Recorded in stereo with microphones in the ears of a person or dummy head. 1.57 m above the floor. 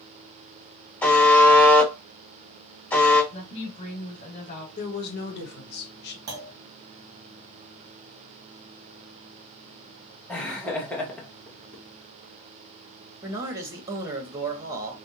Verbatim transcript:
Let me bring with an avow. There was no difference. She Bernard is the owner of Gore Hall.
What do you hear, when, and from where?
1.0 s a buzzer: 15° left (ahead or behind), 1.7 m
3.3 s a woman speaking: 30° left (ahead or behind), 1.8 m
4.8 s a woman speaking: 60° left (ahead or behind), 1.0 m
6.3 s a clunk: 25° right (ahead or behind), 1.1 m
10.3 s laughter: 5° left (ahead or behind), 1.1 m
13.2 s a man speaking: 20° right (ahead or behind), 1.1 m